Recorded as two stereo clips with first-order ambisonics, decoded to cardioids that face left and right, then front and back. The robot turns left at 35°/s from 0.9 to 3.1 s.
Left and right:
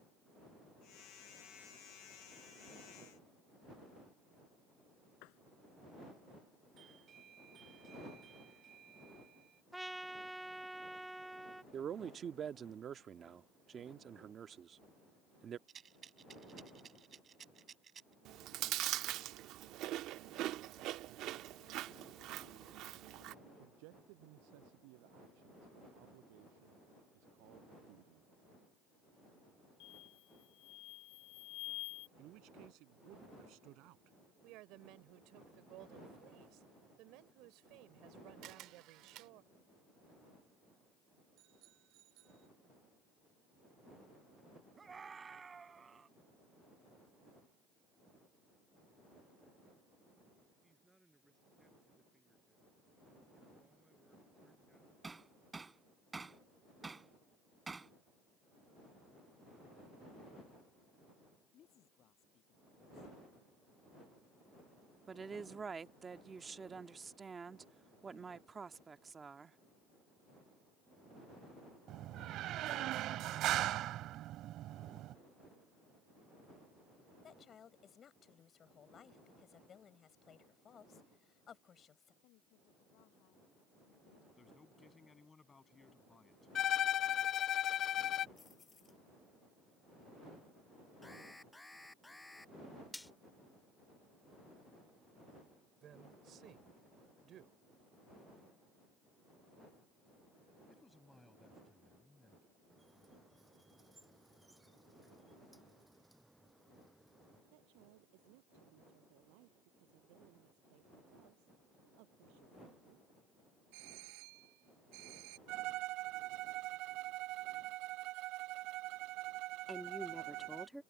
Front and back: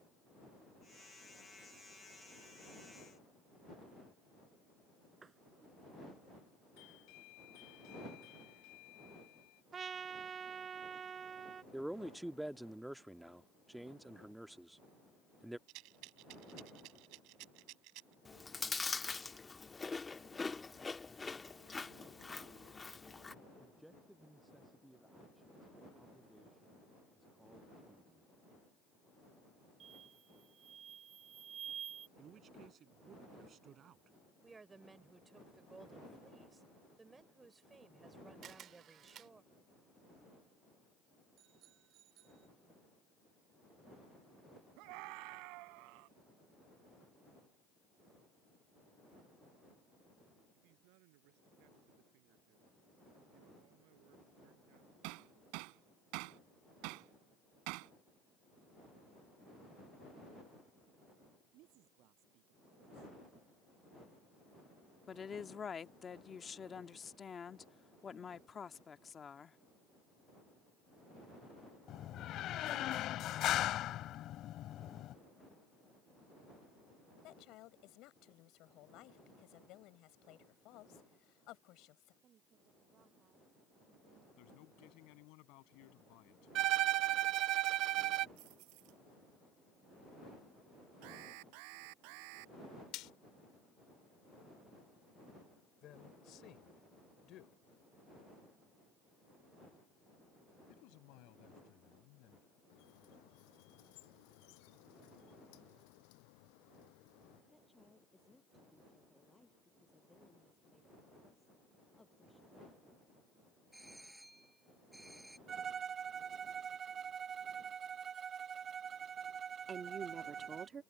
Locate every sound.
5.2 s a door slam: 105° left
6.8 s a doorbell: 25° right
9.7 s a trumpet: 175° right
11.7 s a man speaking: 100° right
15.7 s a rattle: 155° right
18.2 s chewing: 75° right
23.4 s a man speaking: 95° right
29.8 s an explosion: 120° left
32.2 s a man speaking: 120° right
34.4 s a woman speaking: 105° right
38.4 s a camera shutter: 125° right
41.4 s a bicycle bell: 130° right
44.8 s a scream: 165° right
50.5 s a man speaking: 175° right
55.0 s hammering: 170° right
61.5 s a man speaking: 145° left
65.1 s a woman speaking: 40° right
71.9 s a door slam: 45° right
77.2 s a woman speaking: 30° left
82.2 s a woman speaking: 120° left
84.4 s a man speaking: 15° left
86.5 s a violin: 145° left
88.4 s keys jangling: 160° left
91.0 s an alarm: 175° left
92.9 s frying: 5° left
95.8 s a man speaking: 40° right
100.7 s a man speaking: 5° left
102.7 s a squeak: 5° right
107.5 s a woman speaking: 80° right
113.7 s a doorbell: 95° right
115.5 s a violin: 120° right
119.7 s a woman speaking: 175° right